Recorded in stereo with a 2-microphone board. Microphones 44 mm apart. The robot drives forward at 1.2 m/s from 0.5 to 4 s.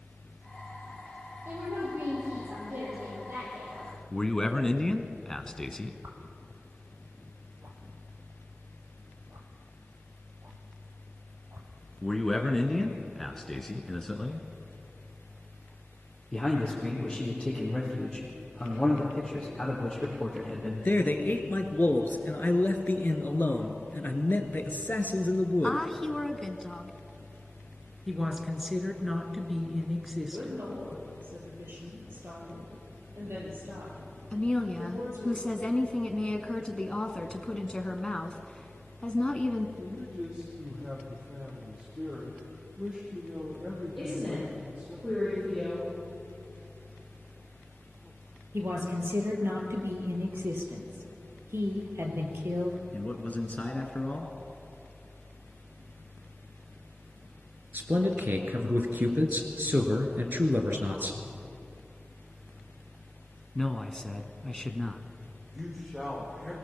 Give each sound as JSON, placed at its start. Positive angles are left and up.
{"t": 1.4, "sound": "a woman speaking", "side_deg": -70, "distance_m": 7.0}
{"t": 4.1, "sound": "a man speaking", "side_deg": 15, "distance_m": 1.1}
{"t": 6.0, "sound": "a whoosh", "side_deg": -75, "distance_m": 2.5}
{"t": 12.0, "sound": "a man speaking", "side_deg": 10, "distance_m": 1.4}
{"t": 16.3, "sound": "a man speaking", "side_deg": 15, "distance_m": 4.0}
{"t": 20.9, "sound": "a man speaking", "side_deg": 45, "distance_m": 1.8}
{"t": 25.6, "sound": "a woman speaking", "side_deg": 15, "distance_m": 1.1}
{"t": 28.1, "sound": "a woman speaking", "side_deg": -5, "distance_m": 2.0}
{"t": 30.3, "sound": "a woman speaking", "side_deg": -60, "distance_m": 4.5}
{"t": 34.3, "sound": "a woman speaking", "side_deg": 25, "distance_m": 1.1}
{"t": 39.8, "sound": "a man speaking", "side_deg": -30, "distance_m": 4.0}
{"t": 44.0, "sound": "a woman speaking", "side_deg": -5, "distance_m": 7.0}
{"t": 48.5, "sound": "a woman speaking", "side_deg": -60, "distance_m": 3.0}
{"t": 52.9, "sound": "a man speaking", "side_deg": 35, "distance_m": 1.6}
{"t": 57.7, "sound": "a man speaking", "side_deg": -50, "distance_m": 2.0}
{"t": 63.5, "sound": "a man speaking", "side_deg": 20, "distance_m": 1.1}
{"t": 65.5, "sound": "a man speaking", "side_deg": 0, "distance_m": 7.0}